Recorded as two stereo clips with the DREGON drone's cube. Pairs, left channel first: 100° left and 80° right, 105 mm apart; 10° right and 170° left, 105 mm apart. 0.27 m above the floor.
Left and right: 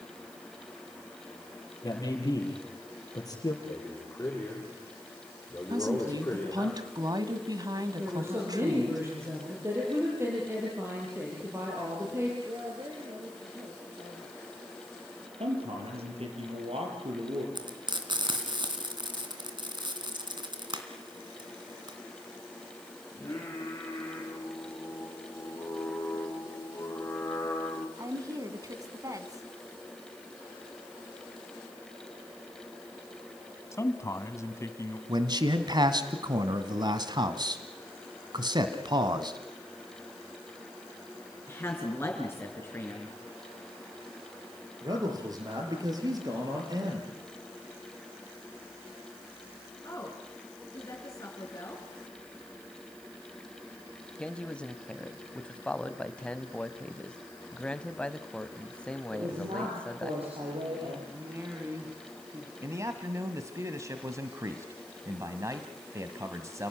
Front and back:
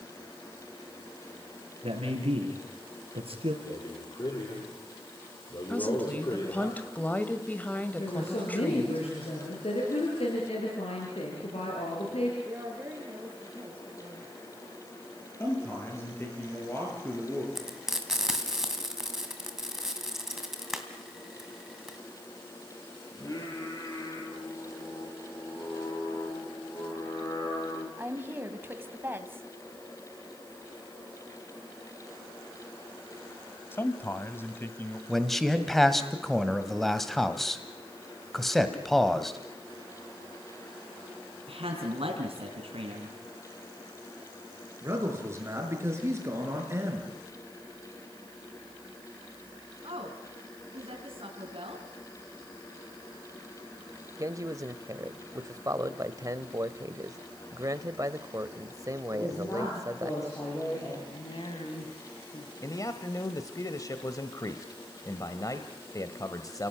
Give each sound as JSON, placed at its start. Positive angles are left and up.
{"t": 1.8, "sound": "a man speaking", "azimuth_deg": 150, "distance_m": 5.0}
{"t": 3.6, "sound": "a man speaking", "azimuth_deg": 35, "distance_m": 9.5}
{"t": 5.7, "sound": "a woman speaking", "azimuth_deg": -75, "distance_m": 2.0}
{"t": 8.0, "sound": "a woman speaking", "azimuth_deg": -15, "distance_m": 6.5}
{"t": 12.4, "sound": "a woman speaking", "azimuth_deg": -120, "distance_m": 4.5}
{"t": 15.4, "sound": "a man speaking", "azimuth_deg": -75, "distance_m": 6.0}
{"t": 17.6, "sound": "frying", "azimuth_deg": -105, "distance_m": 2.5}
{"t": 23.1, "sound": "singing", "azimuth_deg": 40, "distance_m": 5.0}
{"t": 28.0, "sound": "a woman speaking", "azimuth_deg": -125, "distance_m": 2.0}
{"t": 33.7, "sound": "a man speaking", "azimuth_deg": 50, "distance_m": 1.8}
{"t": 35.1, "sound": "a man speaking", "azimuth_deg": -100, "distance_m": 1.7}
{"t": 41.5, "sound": "a woman speaking", "azimuth_deg": 165, "distance_m": 3.5}
{"t": 44.8, "sound": "a man speaking", "azimuth_deg": -130, "distance_m": 5.5}
{"t": 49.8, "sound": "a woman speaking", "azimuth_deg": 155, "distance_m": 4.0}
{"t": 54.2, "sound": "a man speaking", "azimuth_deg": 170, "distance_m": 1.1}
{"t": 59.1, "sound": "a woman speaking", "azimuth_deg": -70, "distance_m": 8.5}
{"t": 61.1, "sound": "a woman speaking", "azimuth_deg": -20, "distance_m": 2.5}
{"t": 62.6, "sound": "a man speaking", "azimuth_deg": -40, "distance_m": 1.4}